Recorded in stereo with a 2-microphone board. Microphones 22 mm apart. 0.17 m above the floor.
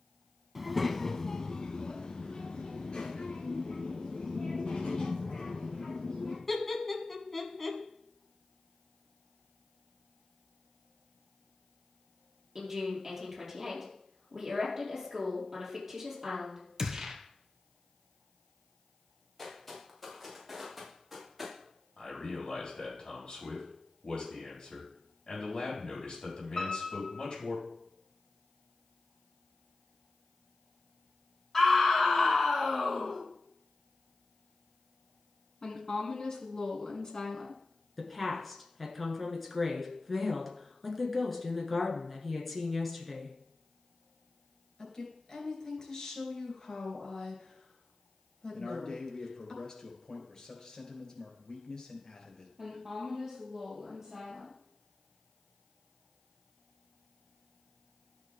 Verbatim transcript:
In June eighteen twenty-eight, we erected a school on a fictitious island. I realized that Tom Swift was the answer, and the lab noticed that the man spoke much more. Oh! An ominous lull in silence. The past had come from its grave, veiled, like the ghost in the garden that he had seen yesterday. I'd give anything to show you how I... But in no. our day, we have progressed to a point where such sentiments mark weakness and atavism. An ominous lull and silence.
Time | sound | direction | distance
0.6 | a child speaking | 15° right (ahead or behind) | 0.7 m
6.5 | laughter | 10° left (ahead or behind) | 1.5 m
12.6 | a woman speaking | 15° right (ahead or behind) | 4.5 m
16.8 | a gunshot | 25° right (ahead or behind) | 1.5 m
19.4 | footsteps | 10° left (ahead or behind) | 4 m
22.0 | a man speaking | 45° left (ahead or behind) | 6 m
26.6 | a piano | 40° left (ahead or behind) | 5 m
31.5 | a scream | 20° left (ahead or behind) | 5.5 m
35.6 | a woman speaking | 30° left (ahead or behind) | 2.0 m
38.0 | a woman speaking | 5° left (ahead or behind) | 2.5 m
44.8 | a woman speaking | 30° left (ahead or behind) | 3 m
48.5 | a man speaking | 35° left (ahead or behind) | 3 m
52.6 | a woman speaking | 25° right (ahead or behind) | 4 m